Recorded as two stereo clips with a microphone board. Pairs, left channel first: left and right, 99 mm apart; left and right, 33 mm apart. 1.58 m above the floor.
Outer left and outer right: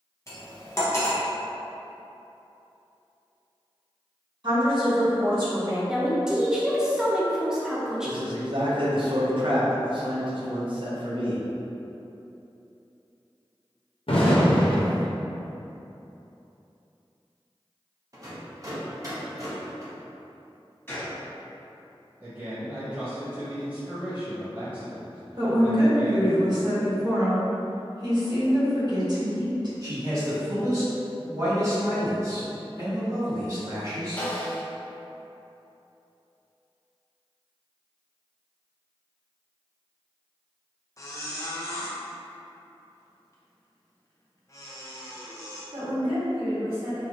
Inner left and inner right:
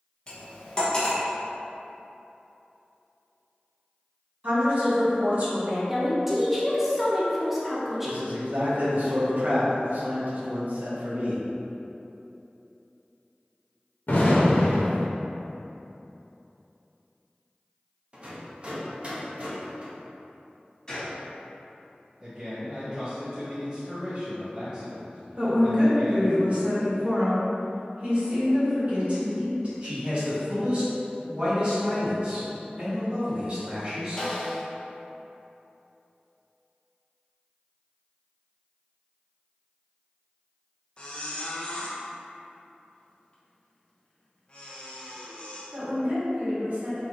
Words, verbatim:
Hundreds of reports were made. Now, indeed, you never saw me before, so how could you? This is exactly the sort of trap a scientist once set for me. But we're gonna be reversing for him. He's seen the forget to eat. She has the fullest, whitest eyelids and the loveliest lashes. But when good food was set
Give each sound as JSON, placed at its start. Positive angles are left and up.
{"t": 0.3, "sound": "cutlery clinking", "side_deg": 30, "distance_m": 0.8}
{"t": 4.4, "sound": "a woman speaking", "side_deg": -55, "distance_m": 1.5}
{"t": 5.9, "sound": "a woman speaking", "side_deg": -5, "distance_m": 0.8}
{"t": 8.1, "sound": "a man speaking", "side_deg": -55, "distance_m": 0.8}
{"t": 14.1, "sound": "an explosion", "side_deg": 65, "distance_m": 0.7}
{"t": 18.1, "sound": "a rattle", "side_deg": -35, "distance_m": 0.8}
{"t": 20.9, "sound": "a gunshot", "side_deg": 25, "distance_m": 1.9}
{"t": 22.2, "sound": "a man speaking", "side_deg": -30, "distance_m": 1.4}
{"t": 25.4, "sound": "a woman speaking", "side_deg": -45, "distance_m": 1.5}
{"t": 29.8, "sound": "a man speaking", "side_deg": -35, "distance_m": 1.5}
{"t": 34.2, "sound": "a snare drum", "side_deg": 15, "distance_m": 0.8}
{"t": 41.0, "sound": "a squeak", "side_deg": 35, "distance_m": 0.6}
{"t": 45.7, "sound": "a woman speaking", "side_deg": -70, "distance_m": 1.6}